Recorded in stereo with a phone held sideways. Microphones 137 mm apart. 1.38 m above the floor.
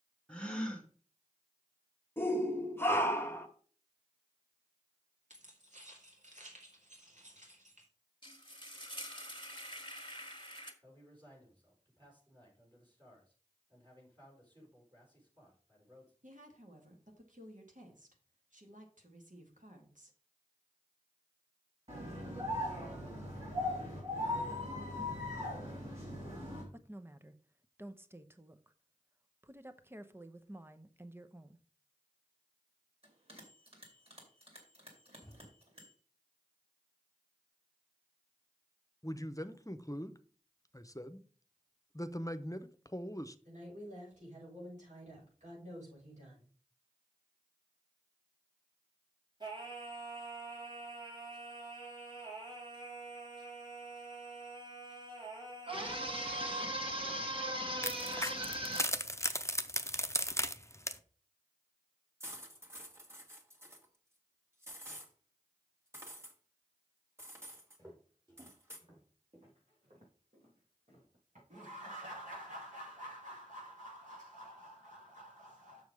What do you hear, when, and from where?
0.3 s a gasp: 5° left (ahead or behind), 1.2 m
2.2 s a shout: 15° left (ahead or behind), 1.5 m
5.3 s keys jangling: 65° right (ahead or behind), 2.5 m
8.2 s frying: 35° left (ahead or behind), 1.4 m
10.8 s a man speaking: 35° right (ahead or behind), 4.5 m
16.2 s a woman speaking: 75° right (ahead or behind), 2 m
21.9 s a scream: 50° right (ahead or behind), 3 m
26.7 s a woman speaking: 15° right (ahead or behind), 0.8 m
33.0 s a bell: 50° right (ahead or behind), 3 m
35.2 s an explosion: 30° left (ahead or behind), 1.7 m
39.0 s a man speaking: 25° left (ahead or behind), 0.7 m
43.5 s a woman speaking: 70° right (ahead or behind), 6.5 m
49.4 s singing: 35° right (ahead or behind), 2.5 m
55.7 s a scream: 45° right (ahead or behind), 2 m
57.8 s a crack: 20° left (ahead or behind), 0.6 m
62.2 s cutlery clinking: 20° right (ahead or behind), 1.5 m
67.8 s footsteps: 25° right (ahead or behind), 3 m; by 71.4 s 65° right (ahead or behind), 6 m
71.5 s laughter: 70° right (ahead or behind), 4.5 m